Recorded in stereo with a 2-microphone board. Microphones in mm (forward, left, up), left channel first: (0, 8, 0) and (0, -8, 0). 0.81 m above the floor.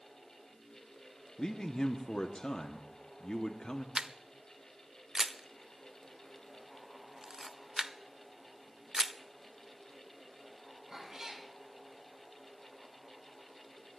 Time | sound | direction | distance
1.4 | a man speaking | 65° left (ahead or behind) | 1.1 m
4.0 | a camera shutter | 50° right (ahead or behind) | 0.6 m
10.9 | a cat meowing | 40° right (ahead or behind) | 4 m